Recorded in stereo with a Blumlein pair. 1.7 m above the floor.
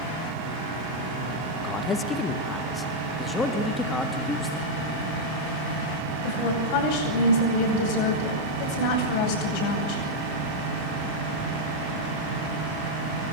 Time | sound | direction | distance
1.6 | a man speaking | 25° left | 1.6 m
6.2 | a woman speaking | 45° left | 9.5 m